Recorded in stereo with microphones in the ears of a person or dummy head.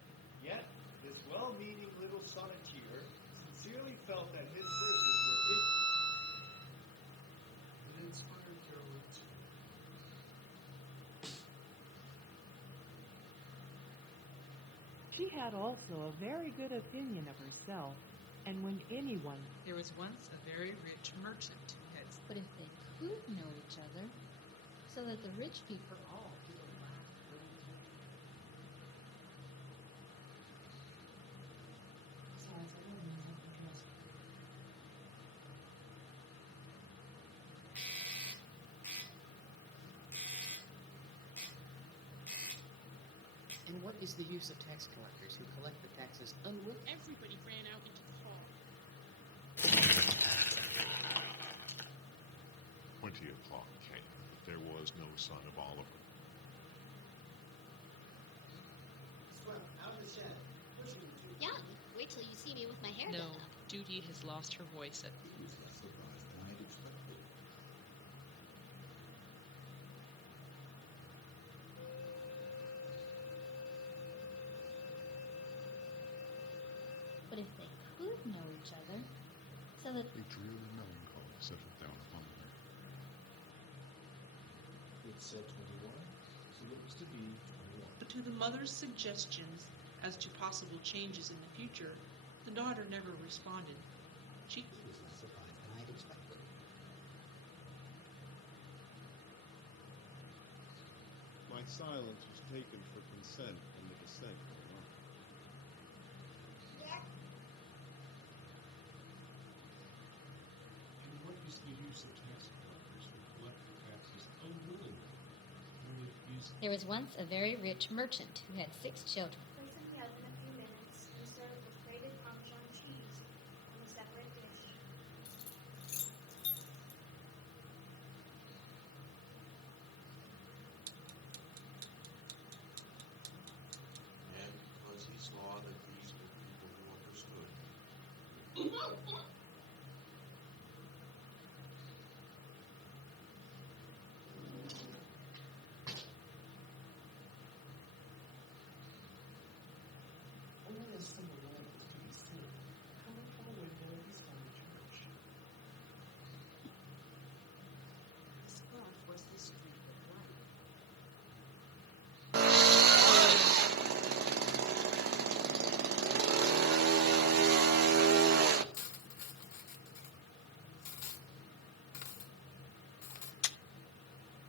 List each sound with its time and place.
0.4 s a man speaking: 35° left (ahead or behind), 2.5 m
4.6 s a violin: 10° left (ahead or behind), 3 m
7.8 s a man speaking: 55° right (ahead or behind), 5.5 m
11.2 s a snare drum: centre (ahead or behind), 1.0 m
15.1 s a woman speaking: 10° right (ahead or behind), 0.8 m
19.6 s a woman speaking: 70° left (ahead or behind), 1.3 m
22.3 s a woman speaking: 20° left (ahead or behind), 0.8 m
25.9 s a man speaking: centre (ahead or behind), 1.5 m
32.3 s a woman speaking: 50° right (ahead or behind), 8 m
37.8 s a doorbell: 5° left (ahead or behind), 2.5 m
43.7 s a man speaking: 20° right (ahead or behind), 1.4 m
46.9 s a woman speaking: 50° right (ahead or behind), 0.9 m
49.6 s crumpling: 10° left (ahead or behind), 1.5 m
53.0 s a man speaking: 50° left (ahead or behind), 0.7 m
59.3 s a man speaking: 70° right (ahead or behind), 3 m
61.4 s a woman speaking: 65° left (ahead or behind), 1.3 m
63.1 s a woman speaking: 5° left (ahead or behind), 0.6 m
65.2 s a man speaking: 50° left (ahead or behind), 2.5 m
71.8 s a flute: 75° left (ahead or behind), 0.6 m
77.3 s a woman speaking: 20° left (ahead or behind), 1.3 m
80.1 s a man speaking: 40° left (ahead or behind), 0.5 m
85.0 s a man speaking: 25° left (ahead or behind), 2.0 m
88.0 s a woman speaking: 60° right (ahead or behind), 1.6 m
94.7 s a man speaking: 20° left (ahead or behind), 3.5 m
101.5 s a man speaking: 45° left (ahead or behind), 0.6 m
106.7 s a child speaking: 45° left (ahead or behind), 1.2 m
111.0 s a man speaking: 40° right (ahead or behind), 9 m
116.6 s a woman speaking: 30° left (ahead or behind), 0.8 m
119.6 s a woman speaking: 20° right (ahead or behind), 5 m
125.2 s keys jangling: 80° left, 1.6 m
130.9 s ticking: 80° right, 1.3 m
134.3 s a man speaking: 55° right (ahead or behind), 3.5 m
138.6 s a giggle: 30° right (ahead or behind), 8 m
144.2 s a drawer: 20° right (ahead or behind), 4 m
150.7 s a woman speaking: 20° right (ahead or behind), 6.5 m
156.6 s a whoosh: 50° left (ahead or behind), 1.1 m
158.4 s a woman speaking: 75° left (ahead or behind), 2.5 m
162.3 s a drill: 55° right (ahead or behind), 1.0 m
168.7 s cutlery clinking: 45° left (ahead or behind), 1.1 m
173.4 s breathing: 65° left (ahead or behind), 0.6 m